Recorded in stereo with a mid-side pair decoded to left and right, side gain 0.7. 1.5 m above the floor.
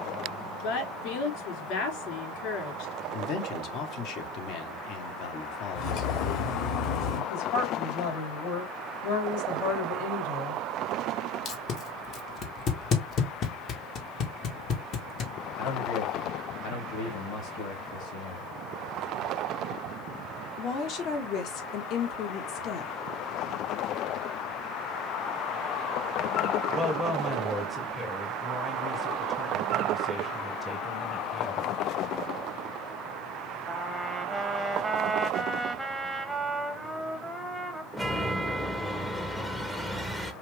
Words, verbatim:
But Felix was vastly encouraged. Inventions often shift demand and value follows. His heart was not in the work, nor was the heart of an angel. I don't agree. I don't believe in muscular casino. Why should I risk an imprudent step? Well, well, my lord, said Harry, more angry at the turn of the conversation had taken than it came.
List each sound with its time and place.
0.6 s a woman speaking: 65° left, 4 m
3.1 s a man speaking: 55° left, 1.6 m
5.8 s cutlery clinking: 55° left, 2.5 m
7.3 s a woman speaking: 70° left, 4 m
11.4 s tape being pulled: 45° left, 1.6 m
15.6 s a man speaking: 55° left, 2.5 m
20.6 s a woman speaking: 50° left, 1.6 m
26.7 s a woman speaking: 10° left, 1.3 m
33.6 s a trumpet: straight ahead, 1.3 m
37.9 s a chime: 5° left, 1.2 m